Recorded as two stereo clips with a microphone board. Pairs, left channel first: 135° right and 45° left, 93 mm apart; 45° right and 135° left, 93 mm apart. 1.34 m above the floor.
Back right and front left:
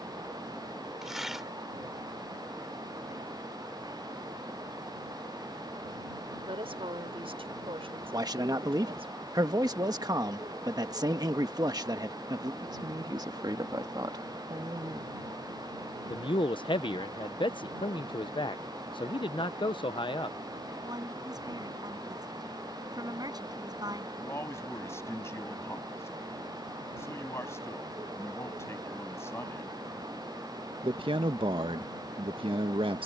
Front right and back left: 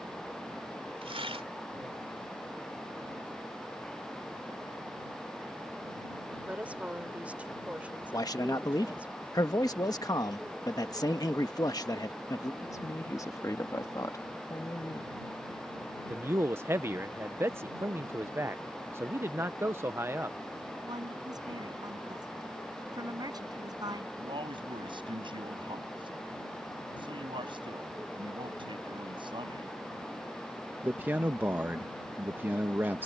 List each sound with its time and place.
1.0 s tearing paper: 130° left
6.5 s a woman speaking: 60° left
8.1 s a man speaking: straight ahead
12.6 s a woman speaking: 5° left
16.1 s a man speaking: 160° right
20.8 s a woman speaking: 90° left
24.2 s a man speaking: 165° left
30.8 s a man speaking: 65° left